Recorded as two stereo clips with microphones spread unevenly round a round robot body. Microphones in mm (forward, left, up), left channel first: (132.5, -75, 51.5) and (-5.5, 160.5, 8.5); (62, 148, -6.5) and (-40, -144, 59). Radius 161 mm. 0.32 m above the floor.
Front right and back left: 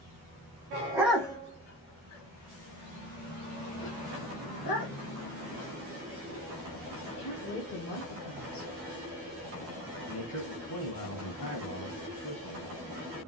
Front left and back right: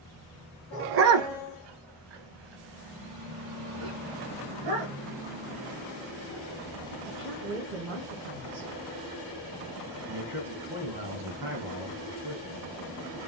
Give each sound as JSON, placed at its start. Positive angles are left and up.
{"t": 0.7, "sound": "a dog barking", "azimuth_deg": 180, "distance_m": 0.6}
{"t": 7.0, "sound": "a woman speaking", "azimuth_deg": -75, "distance_m": 3.0}
{"t": 10.1, "sound": "a man speaking", "azimuth_deg": -90, "distance_m": 2.5}